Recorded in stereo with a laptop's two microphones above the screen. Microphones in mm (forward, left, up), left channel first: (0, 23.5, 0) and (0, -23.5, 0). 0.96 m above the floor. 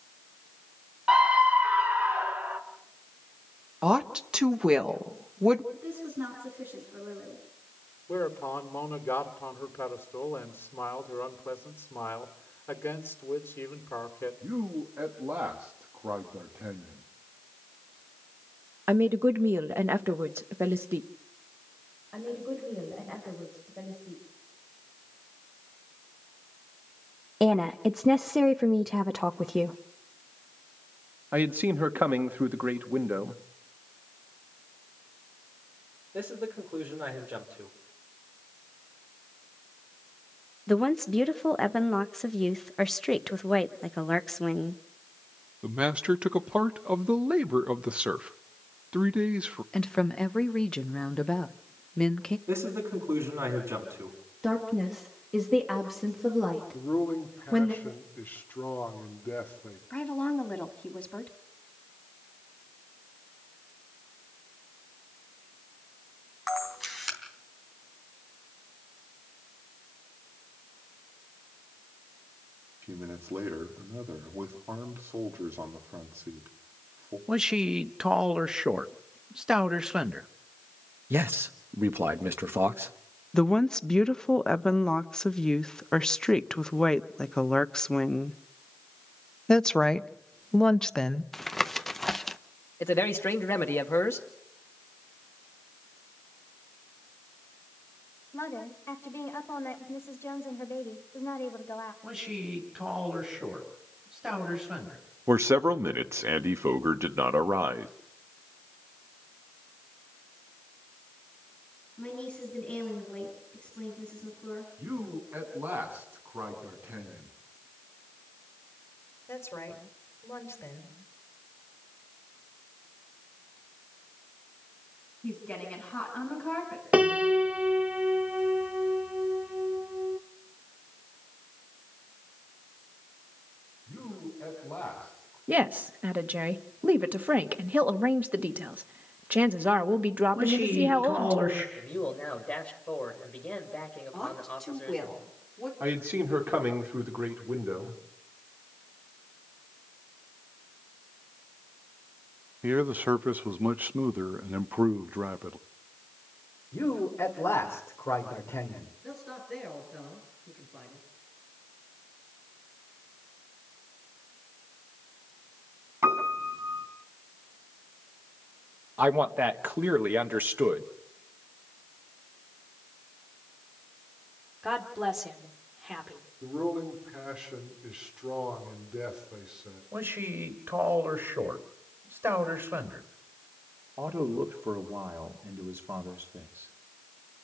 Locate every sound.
1.1 s a scream: 20° right (ahead or behind), 0.9 m; by 2.6 s 55° right (ahead or behind), 2.5 m
3.8 s a woman speaking: 20° right (ahead or behind), 0.9 m
5.7 s a woman speaking: 60° right (ahead or behind), 7.5 m
8.1 s a man speaking: 70° left (ahead or behind), 2.5 m
14.4 s a man speaking: 65° right (ahead or behind), 1.8 m
18.9 s a woman speaking: 60° right (ahead or behind), 0.9 m
22.1 s a woman speaking: 15° right (ahead or behind), 5 m
27.4 s a woman speaking: 10° right (ahead or behind), 0.8 m
31.3 s a man speaking: 40° right (ahead or behind), 1.2 m
36.1 s a man speaking: 50° right (ahead or behind), 3 m
40.7 s a woman speaking: 5° left (ahead or behind), 0.6 m
45.6 s a man speaking: 25° right (ahead or behind), 0.6 m
49.7 s a woman speaking: 15° left (ahead or behind), 0.8 m
52.5 s a man speaking: 85° right, 6.5 m
54.4 s a woman speaking: 5° right (ahead or behind), 1.8 m
56.7 s a man speaking: 50° left (ahead or behind), 2.5 m
59.9 s a woman speaking: 35° left (ahead or behind), 1.9 m
66.5 s a camera shutter: 5° right (ahead or behind), 3.5 m
72.8 s a man speaking: 75° right (ahead or behind), 2.5 m
77.3 s a man speaking: 15° right (ahead or behind), 0.5 m
81.1 s a man speaking: 60° right (ahead or behind), 1.1 m
83.3 s a woman speaking: 15° left (ahead or behind), 0.7 m
89.5 s a woman speaking: 15° left (ahead or behind), 0.8 m
91.3 s tapping: 5° left (ahead or behind), 0.6 m
92.8 s a man speaking: 65° left (ahead or behind), 1.6 m
98.3 s a woman speaking: 85° left, 3.5 m
102.0 s a man speaking: 15° right (ahead or behind), 6 m
105.3 s a man speaking: 75° right (ahead or behind), 0.9 m
112.0 s a woman speaking: 20° left (ahead or behind), 9.5 m
114.8 s a man speaking: 55° right (ahead or behind), 7 m
119.3 s a woman speaking: 80° left, 4.5 m
125.2 s a woman speaking: 25° left (ahead or behind), 6 m
126.9 s a piano: 30° right (ahead or behind), 0.6 m
133.9 s a man speaking: 25° left (ahead or behind), 5 m
135.5 s a woman speaking: 40° right (ahead or behind), 1.2 m
140.3 s a man speaking: 60° right (ahead or behind), 9 m
141.8 s a man speaking: 30° left (ahead or behind), 3 m
144.1 s a woman speaking: 5° left (ahead or behind), 3 m
145.8 s a man speaking: 60° right (ahead or behind), 2.5 m
152.6 s a man speaking: 40° right (ahead or behind), 0.7 m
156.7 s a man speaking: 70° left (ahead or behind), 3 m
159.0 s a man speaking: 10° right (ahead or behind), 9.5 m
166.0 s a piano: 75° right (ahead or behind), 6 m
169.0 s a man speaking: 45° right (ahead or behind), 1.3 m
174.6 s a woman speaking: 10° right (ahead or behind), 2.5 m
176.4 s a man speaking: 20° right (ahead or behind), 3.5 m
179.9 s a man speaking: 60° right (ahead or behind), 3 m
184.0 s a man speaking: 65° right (ahead or behind), 1.8 m